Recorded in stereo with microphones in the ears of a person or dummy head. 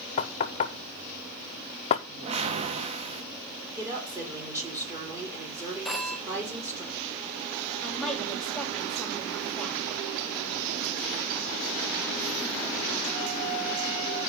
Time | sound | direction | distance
0.2 | knocking | 35° left (ahead or behind) | 0.5 m
2.1 | a whoosh | 35° right (ahead or behind) | 1.1 m
3.8 | a woman speaking | 15° right (ahead or behind) | 5 m
5.8 | a phone ringing | centre (ahead or behind) | 1.7 m
7.8 | a woman speaking | 5° left (ahead or behind) | 3 m